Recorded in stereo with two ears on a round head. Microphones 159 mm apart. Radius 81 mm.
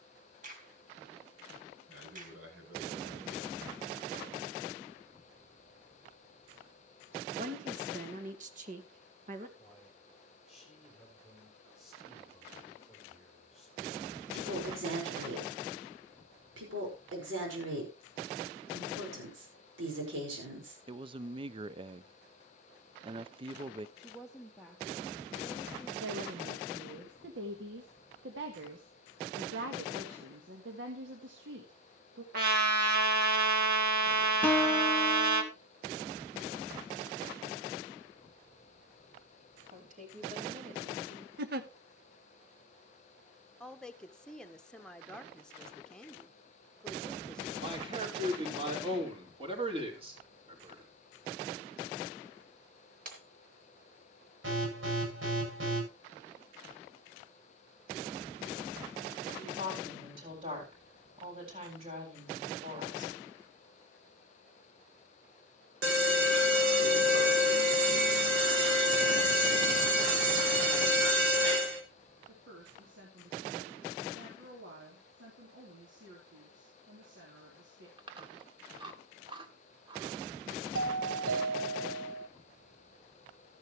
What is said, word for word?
I do what I have to do. One kiss then on each cheek. My lip. She had been steampunking for years. People exaggerate. People exaggerate importance these occasions. It was a meager egg, and a feeble victim. She was in fact the babies, the beggars, the ragged urchins, and the vendors of the street. Don't take me by the minute. All they could see in the semi-darkness was the candy. For this was my character is my own, whatever it is. I've heard. We fought him until dark, all the time driving him before us. At first we sent them to Canada, and after a while sent them only to Syracuse and the center of the skip.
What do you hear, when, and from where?
0.4 s a crack: 55° right (ahead or behind), 4 m
1.9 s a man speaking: 85° right, 10 m
7.4 s a woman speaking: 50° right (ahead or behind), 1.9 m
9.6 s a man speaking: centre (ahead or behind), 4 m
14.3 s a woman speaking: 75° right (ahead or behind), 5.5 m
20.9 s a man speaking: 30° right (ahead or behind), 0.5 m
24.0 s a woman speaking: centre (ahead or behind), 1.1 m
26.0 s a woman speaking: 75° right (ahead or behind), 1.6 m
32.3 s a trumpet: 65° right (ahead or behind), 2 m
34.4 s a guitar: 10° left (ahead or behind), 0.8 m
39.7 s a woman speaking: 50° right (ahead or behind), 5 m
41.4 s a giggle: 60° right (ahead or behind), 1.0 m
43.6 s a woman speaking: 5° left (ahead or behind), 1.3 m
47.6 s a man speaking: 35° right (ahead or behind), 4 m
53.0 s breaking glass: 55° right (ahead or behind), 3 m
54.4 s an alarm: 85° right, 9 m
59.4 s a woman speaking: 35° right (ahead or behind), 7.5 m
65.8 s an alarm: 85° right, 3 m
72.3 s a woman speaking: 80° right, 3.5 m
78.0 s chewing: 30° right (ahead or behind), 1.4 m
80.8 s a doorbell: 75° right (ahead or behind), 2 m